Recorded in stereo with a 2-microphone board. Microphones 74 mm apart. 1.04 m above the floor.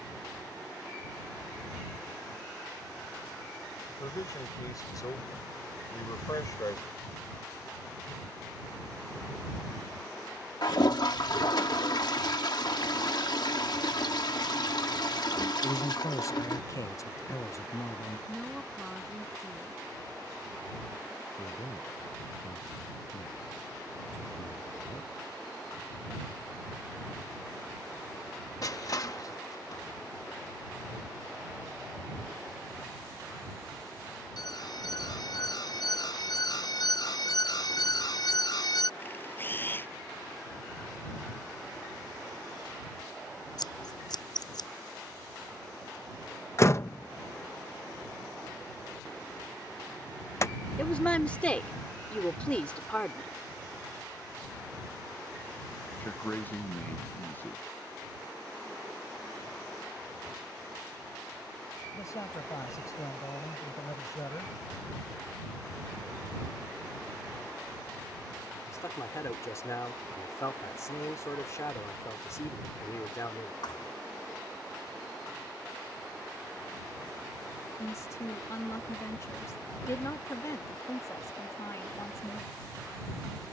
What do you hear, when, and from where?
3.9 s a man speaking: 50° left (ahead or behind)
10.6 s a toilet flushing: 65° left (ahead or behind)
15.6 s a man speaking: 45° left (ahead or behind)
18.3 s a woman speaking: centre (ahead or behind)
21.3 s a man speaking: 70° left (ahead or behind)
28.6 s crushing: 50° left (ahead or behind)
34.4 s an alarm: 60° left (ahead or behind)
39.0 s a camera shutter: 25° left (ahead or behind)
43.6 s scissors: 60° left (ahead or behind)
46.6 s a door slam: 40° left (ahead or behind)
50.8 s a woman speaking: 15° left (ahead or behind)
56.0 s a man speaking: 25° left (ahead or behind)
61.9 s a man speaking: 45° left (ahead or behind)
68.7 s a man speaking: 40° left (ahead or behind)
73.6 s a thud: 65° left (ahead or behind)
77.8 s a woman speaking: 40° left (ahead or behind)